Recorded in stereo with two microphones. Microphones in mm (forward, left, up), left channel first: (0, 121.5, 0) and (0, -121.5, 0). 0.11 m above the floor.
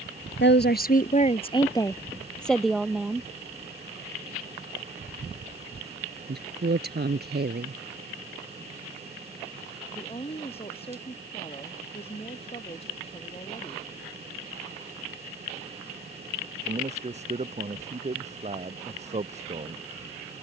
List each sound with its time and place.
0.4 s a woman speaking: 50° left (ahead or behind); by 3.3 s 5° right (ahead or behind)
6.3 s a woman speaking: 45° right (ahead or behind)
9.9 s a woman speaking: 25° left (ahead or behind)
16.6 s a man speaking: 30° right (ahead or behind)